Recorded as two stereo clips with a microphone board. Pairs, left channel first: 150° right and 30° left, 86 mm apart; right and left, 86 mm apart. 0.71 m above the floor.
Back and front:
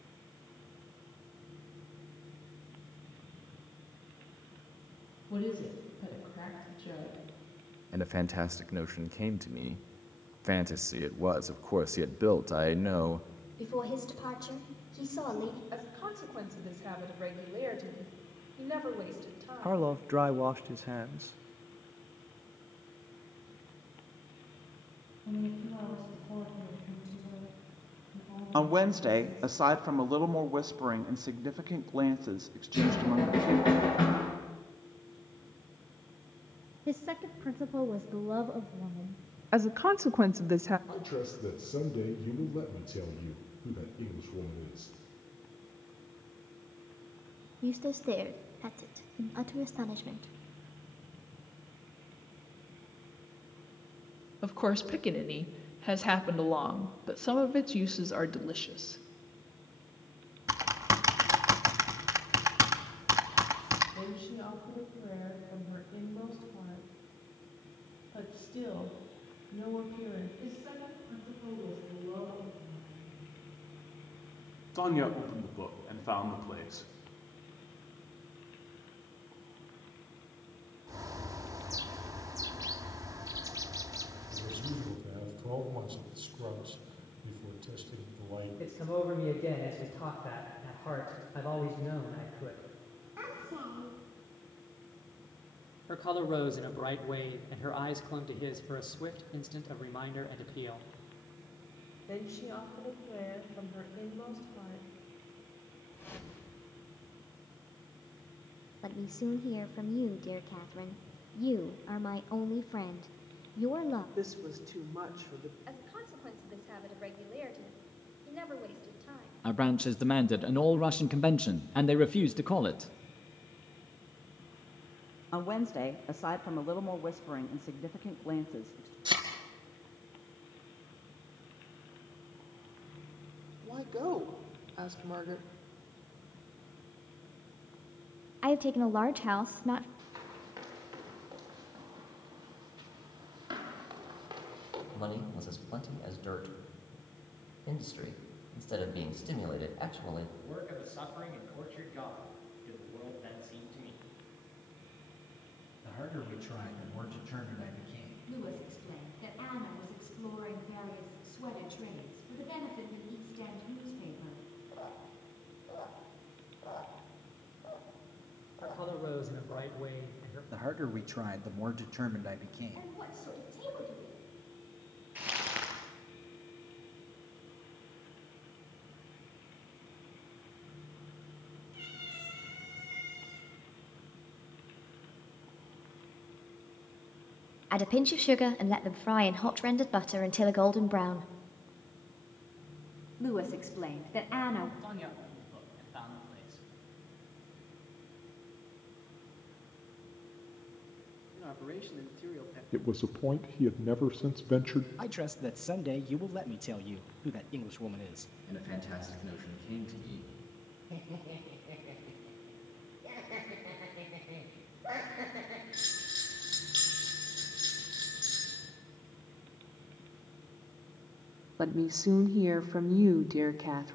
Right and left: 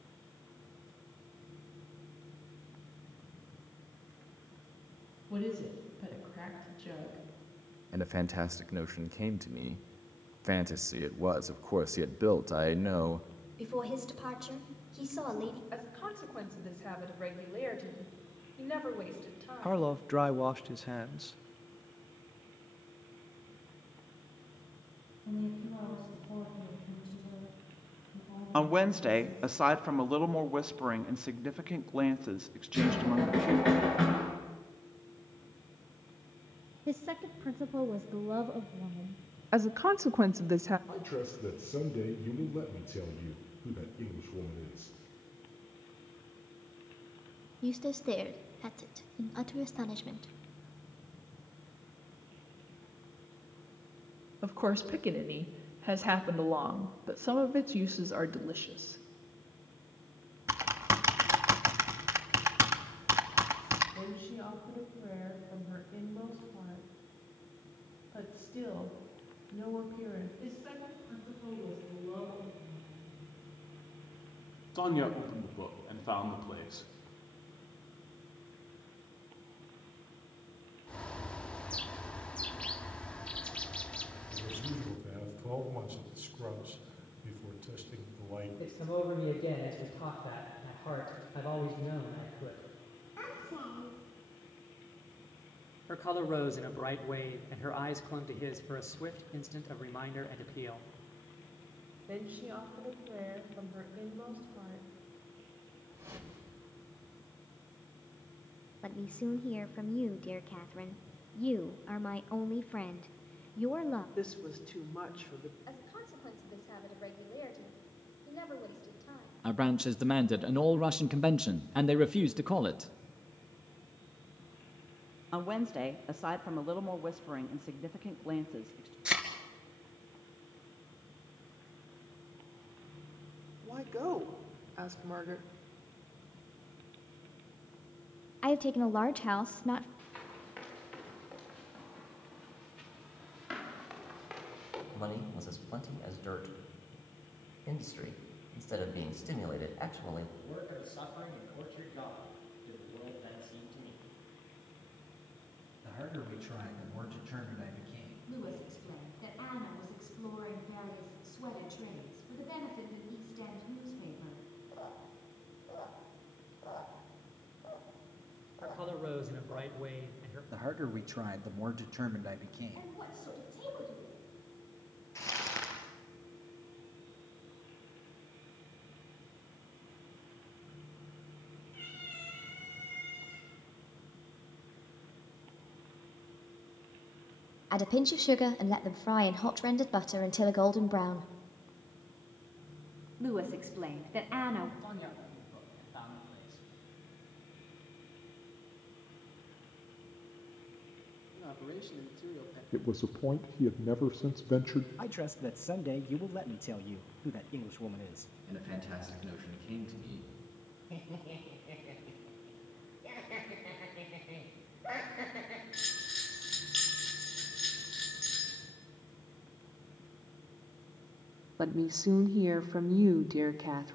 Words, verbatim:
What is it? But a cracked jug. And a fantastic notion came to me. Fantasy it was, of course, he had built, I know. Before his departure, he saw a lady. As a consequence of this habit of regularity, he never wasted time. Parlov dry-washed his hands. On Wednesday, aside from a little more whispering and significant glances exchanged among the two, his second principle was the love of woman. As a consequence of this habit, I trust that someday you will let me tell you who that English woman is. Eustace stared at it in utter astonishment. Of course, pickaninny has happened along, but some of its uses are delicious. Then she offered a prayer from her inmost heart, but still no appearance. His second principle was the love of woman. Sonia opened the book and found the place. It is usual to have twelve months of scrubs before testing the light. It's come over me again as we talk that, at heart, I've always known I could. Her color rose in a bright wave, and her eyes clung to his for a swift instant of reminder and appeal. Then she offered a prayer from her inmost heart. Let me soon hear from you, dear Catherine. You are my only friend. Your love. This was too much for the... As a consequence of this habit of regularity, he never wasted time. Our branches demanded an all-Russian convention, and they refused to call it. On Wednesday, aside from a little more whispering and significant glances... Why go? Asked Margaret. I have taken a large house, not... Money was as plenty as dirt. Industry, instead of being stimulated, actually... Work of a suffering and tortured God, did the world then seem to me. The harder we tried, the more determined I became. Lewis explained that Anna was exploring various sweater trades for the benefit of an East End newspaper. Her color rose in a bright wave, and her... The harder we tried, the more determined I became. And what sort of tea would you be? Add a pinch of sugar and let them fry in hot rendered butter until a golden brown. Lewis explained that Anna... Sonia opened the book and found the place. An operation in material pet... It was a point he had never since ventured... I trust that someday you will let me tell you who that English woman is. And a fantastic notion came to me. Let me soon hear from you, dear Catherine.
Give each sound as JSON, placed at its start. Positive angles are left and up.
{"t": 5.3, "sound": "a woman speaking", "azimuth_deg": -175, "distance_m": 5.0}
{"t": 7.9, "sound": "a man speaking", "azimuth_deg": 60, "distance_m": 0.6}
{"t": 13.6, "sound": "a woman speaking", "azimuth_deg": 175, "distance_m": 3.5}
{"t": 15.7, "sound": "a woman speaking", "azimuth_deg": -15, "distance_m": 4.0}
{"t": 19.6, "sound": "a man speaking", "azimuth_deg": -5, "distance_m": 0.6}
{"t": 25.2, "sound": "a woman speaking", "azimuth_deg": -100, "distance_m": 4.5}
{"t": 28.5, "sound": "a woman speaking", "azimuth_deg": 10, "distance_m": 0.9}
{"t": 32.7, "sound": "knocking", "azimuth_deg": 180, "distance_m": 7.0}
{"t": 36.9, "sound": "a woman speaking", "azimuth_deg": 65, "distance_m": 0.8}
{"t": 39.5, "sound": "a woman speaking", "azimuth_deg": 60, "distance_m": 0.5}
{"t": 40.9, "sound": "a man speaking", "azimuth_deg": -155, "distance_m": 2.0}
{"t": 47.6, "sound": "a woman speaking", "azimuth_deg": -15, "distance_m": 1.1}
{"t": 54.4, "sound": "a woman speaking", "azimuth_deg": 130, "distance_m": 1.3}
{"t": 60.5, "sound": "typing on a keyboard", "azimuth_deg": 50, "distance_m": 1.1}
{"t": 64.0, "sound": "a woman speaking", "azimuth_deg": -155, "distance_m": 3.5}
{"t": 70.4, "sound": "a woman speaking", "azimuth_deg": -10, "distance_m": 9.5}
{"t": 74.8, "sound": "a man speaking", "azimuth_deg": -110, "distance_m": 2.0}
{"t": 80.9, "sound": "a bird", "azimuth_deg": -15, "distance_m": 0.7}
{"t": 84.3, "sound": "a man speaking", "azimuth_deg": 15, "distance_m": 3.5}
{"t": 88.6, "sound": "a man speaking", "azimuth_deg": -90, "distance_m": 3.5}
{"t": 93.2, "sound": "a child speaking", "azimuth_deg": -30, "distance_m": 3.5}
{"t": 95.9, "sound": "a man speaking", "azimuth_deg": -140, "distance_m": 1.8}
{"t": 102.1, "sound": "a woman speaking", "azimuth_deg": 160, "distance_m": 3.5}
{"t": 105.9, "sound": "a whoosh", "azimuth_deg": 145, "distance_m": 3.5}
{"t": 108.8, "sound": "a woman speaking", "azimuth_deg": -160, "distance_m": 0.9}
{"t": 114.2, "sound": "a woman speaking", "azimuth_deg": -15, "distance_m": 2.5}
{"t": 115.7, "sound": "a woman speaking", "azimuth_deg": -50, "distance_m": 3.0}
{"t": 119.4, "sound": "a man speaking", "azimuth_deg": 155, "distance_m": 0.5}
{"t": 125.3, "sound": "a woman speaking", "azimuth_deg": 170, "distance_m": 0.7}
{"t": 129.1, "sound": "a thud", "azimuth_deg": 10, "distance_m": 2.5}
{"t": 133.6, "sound": "a woman speaking", "azimuth_deg": 30, "distance_m": 1.8}
{"t": 138.4, "sound": "a woman speaking", "azimuth_deg": -25, "distance_m": 0.8}
{"t": 140.0, "sound": "running footsteps", "azimuth_deg": -20, "distance_m": 8.0}
{"t": 144.9, "sound": "a man speaking", "azimuth_deg": -145, "distance_m": 3.0}
{"t": 150.4, "sound": "a man speaking", "azimuth_deg": -75, "distance_m": 6.0}
{"t": 155.8, "sound": "a man speaking", "azimuth_deg": 170, "distance_m": 5.5}
{"t": 158.3, "sound": "a woman speaking", "azimuth_deg": -130, "distance_m": 6.0}
{"t": 164.7, "sound": "a squeak", "azimuth_deg": -125, "distance_m": 2.5}
{"t": 168.6, "sound": "a man speaking", "azimuth_deg": 170, "distance_m": 2.5}
{"t": 170.5, "sound": "a man speaking", "azimuth_deg": 60, "distance_m": 1.4}
{"t": 172.8, "sound": "a woman speaking", "azimuth_deg": -125, "distance_m": 5.5}
{"t": 175.2, "sound": "crumpling", "azimuth_deg": -40, "distance_m": 4.5}
{"t": 181.7, "sound": "a cat meowing", "azimuth_deg": -25, "distance_m": 6.5}
{"t": 187.7, "sound": "a woman speaking", "azimuth_deg": -80, "distance_m": 0.9}
{"t": 193.2, "sound": "a woman speaking", "azimuth_deg": 150, "distance_m": 1.9}
{"t": 194.8, "sound": "a man speaking", "azimuth_deg": -55, "distance_m": 5.0}
{"t": 201.4, "sound": "a man speaking", "azimuth_deg": -80, "distance_m": 2.0}
{"t": 202.7, "sound": "a man speaking", "azimuth_deg": -75, "distance_m": 0.8}
{"t": 205.0, "sound": "a man speaking", "azimuth_deg": -70, "distance_m": 0.9}
{"t": 208.5, "sound": "a man speaking", "azimuth_deg": 165, "distance_m": 7.5}
{"t": 210.9, "sound": "laughter", "azimuth_deg": -15, "distance_m": 3.5}
{"t": 215.7, "sound": "a bell", "azimuth_deg": -10, "distance_m": 9.0}
{"t": 221.6, "sound": "a woman speaking", "azimuth_deg": 60, "distance_m": 1.0}